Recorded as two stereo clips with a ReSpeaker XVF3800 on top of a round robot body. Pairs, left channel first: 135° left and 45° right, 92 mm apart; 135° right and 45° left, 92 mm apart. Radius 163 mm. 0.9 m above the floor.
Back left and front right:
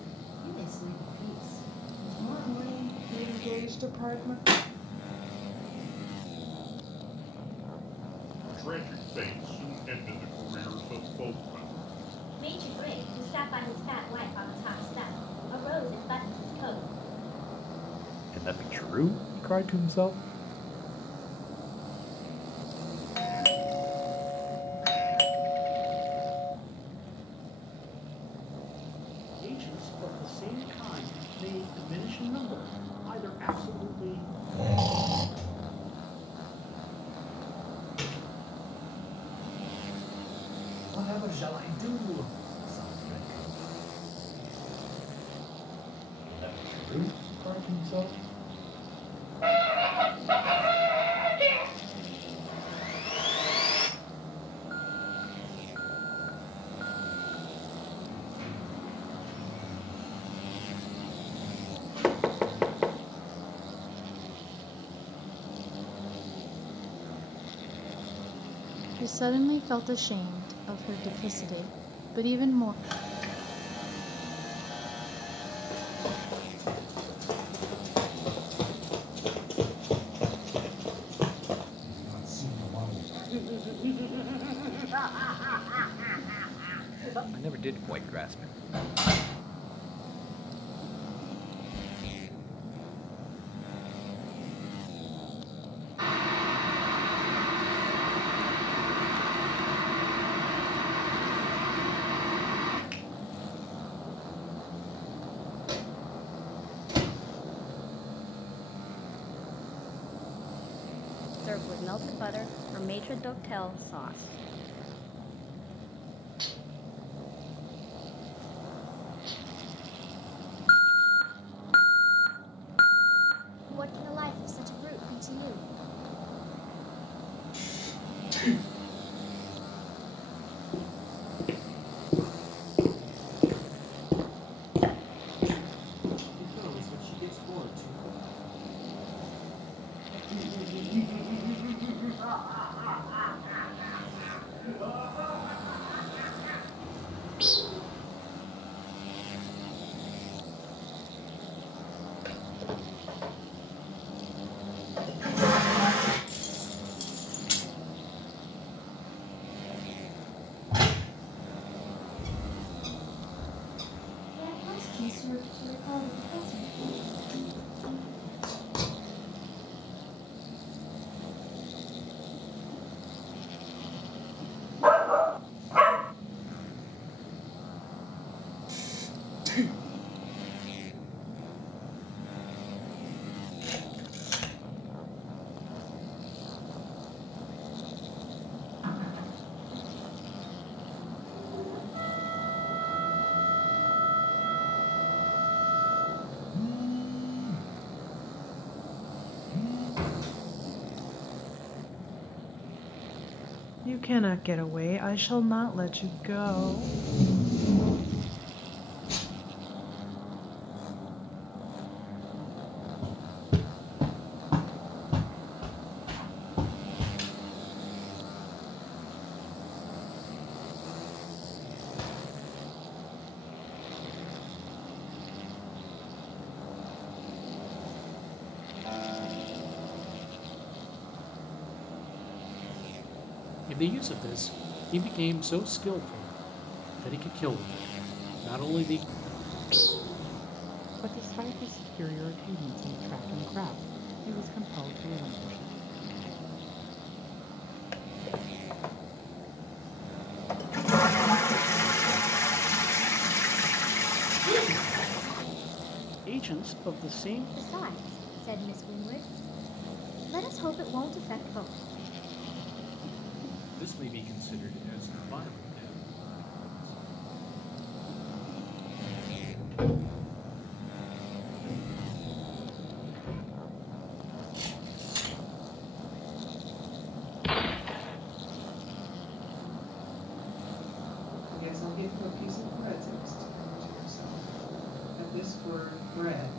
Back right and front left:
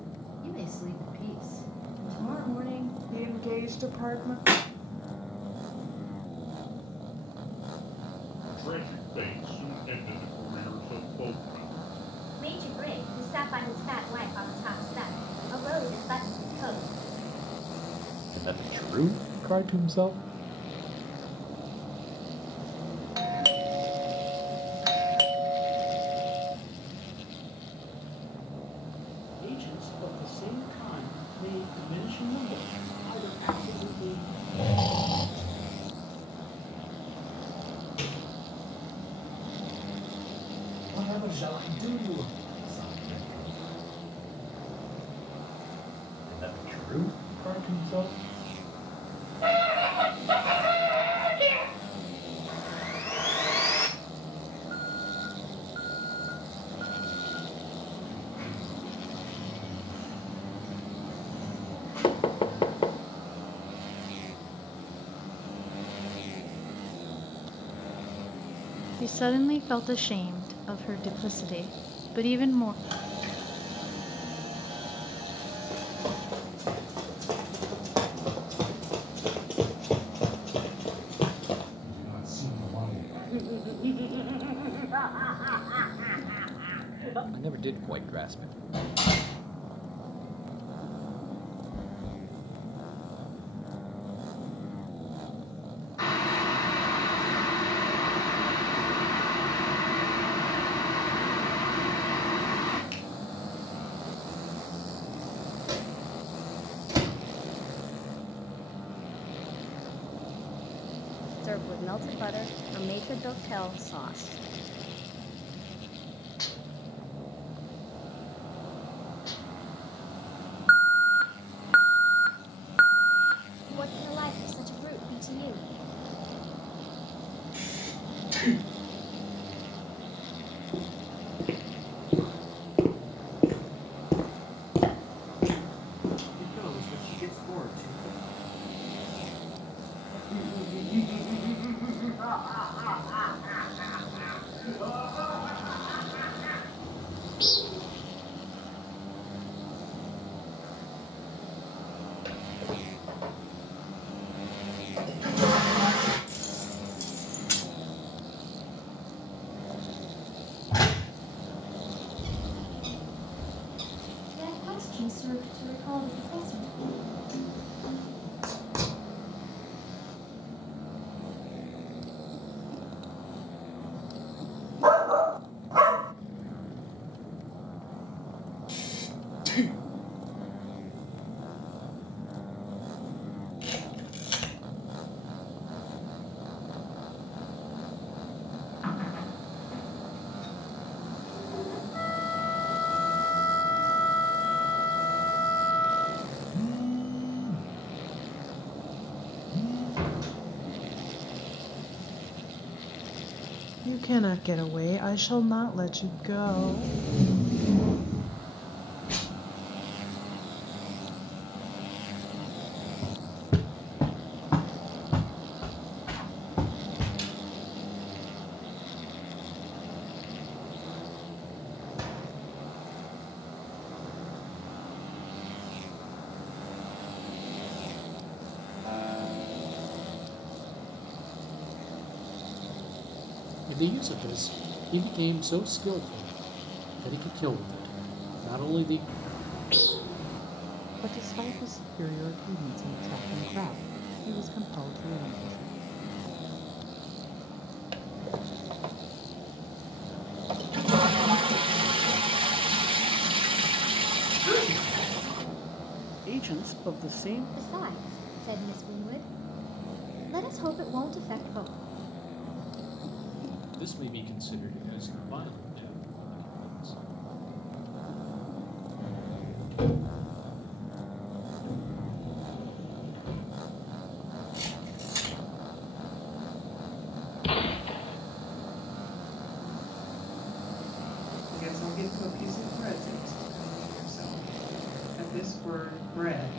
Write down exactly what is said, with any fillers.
You may sleep in peace. Tomorrow morning, we engage department. Tragic fate soon ended the careers of both men. Major Gray, who sat by his fat wife on the top step, arose and buttoned his coat. Can that be true? He cried to himself. Agents of the same kind may diminish in number, either absolutely or not. Whatever shall I do? Can that be true? He cried to himself. She suddenly felt ashamed of her duplicity, but even more. I never did quite grasp it. Served with melted butter or maitre d'hotel sauce. What can a life of such a brute be to you? It goes that she gets scorched. That house key served to recall the professor. You cannot get away. I shall not let you go. In the use of this, he became so skillful that he could kill with it. Not only the but despite his superior attainments in attracting crowd, he was compelled to relinquish it. Agents of the same... Besides, said Miss Winwood, let us hope it won't affect vote. This may be considered as a violent death without legacy. I guess I'll give him a piece of bread, said Missus Cooper to herself. At this word, bread,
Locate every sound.
0.4 s a woman speaking: 145° left, 3 m
3.1 s a woman speaking: 10° right, 2.0 m
4.5 s a clap: 20° right, 2.5 m
8.4 s a man speaking: 135° right, 3.5 m
12.4 s a woman speaking: 110° left, 4.5 m
18.3 s a man speaking: 70° left, 0.9 m
23.2 s a doorbell: 80° left, 1.1 m
29.4 s a man speaking: 125° right, 3 m
33.5 s snoring: 95° right, 1.0 m
35.4 s a rattle: 135° right, 0.8 m
40.9 s a man speaking: 15° left, 4.5 m
46.3 s a man speaking: 25° right, 4 m
49.4 s a scream: 15° left, 4.5 m
52.5 s sawing: 160° left, 0.7 m
54.7 s an alarm: 20° left, 4 m
57.9 s a dropped coin: 65° right, 5 m
62.0 s knocking: 130° right, 0.7 m
69.0 s a woman speaking: 65° right, 0.8 m
72.8 s a camera shutter: 45° left, 3.5 m
75.7 s running footsteps: 95° left, 3.5 m; by 81.7 s 105° right, 1.6 m
81.8 s a man speaking: 10° left, 3 m
83.1 s laughter: 5° left, 1.6 m
87.3 s a man speaking: 30° left, 0.7 m
88.7 s a door slam: 125° right, 4.5 m
91.7 s chewing: 90° right, 1.4 m
96.0 s boiling: 85° right, 4.5 m
102.9 s a finger snap: 120° right, 2.5 m
105.7 s a microwave: 5° right, 1.7 m
111.4 s a woman speaking: 165° right, 0.9 m
116.4 s dishes clattering: 85° right, 0.8 m
120.7 s an alarm: 125° left, 1.3 m
123.7 s a woman speaking: 95° right, 0.8 m
127.5 s breathing: 115° left, 3 m
130.7 s footsteps: 105° left, 1.9 m; by 136.3 s 80° right, 2.5 m
136.4 s a man speaking: 65° right, 2.5 m
140.1 s laughter: 60° right, 6.5 m
146.8 s a bird: 120° right, 1.2 m
152.2 s a toilet flushing: 15° left, 4.5 m
156.3 s keys jangling: 165° left, 2 m
160.7 s a door slam: 85° right, 5 m
162.2 s a bird: 10° left, 1.4 m
164.4 s a woman speaking: 105° left, 4.5 m
166.8 s a piano: 150° right, 1.9 m
168.4 s writing: 100° left, 2 m
174.8 s a shout: 25° left, 0.8 m
178.7 s breathing: 95° right, 0.8 m
183.6 s a camera shutter: 170° right, 1.2 m
188.8 s a running tap: 55° right, 1.7 m
191.9 s a flute: 65° right, 6.5 m
196.5 s a phone buzzing: 175° left, 1.5 m
200.0 s a door slam: straight ahead, 3 m
203.8 s a woman speaking: 160° right, 0.9 m
206.5 s tape being pulled: 150° left, 2.5 m
213.0 s footsteps: 85° right, 4 m; by 217.1 s 60° right, 6 m
217.2 s a snare drum: 25° left, 3.5 m
222.0 s a gunshot: 95° left, 2 m
228.8 s a guitar: 10° left, 5 m
233.7 s a man speaking: 60° left, 1.1 m
239.1 s a bird: 170° left, 0.7 m
241.0 s a woman speaking: 15° left, 0.6 m
247.9 s a toilet flushing: 70° left, 0.6 m
254.4 s a gasp: 60° right, 7 m
256.3 s a man speaking: 70° left, 0.8 m
257.6 s a woman speaking: 85° left, 1.3 m
263.8 s a man speaking: 160° right, 1.5 m
269.0 s a sliding door: 150° right, 1.9 m
274.5 s a camera shutter: 5° right, 6 m
277.4 s a gunshot: 140° right, 0.9 m
281.5 s a woman speaking: 60° right, 6.5 m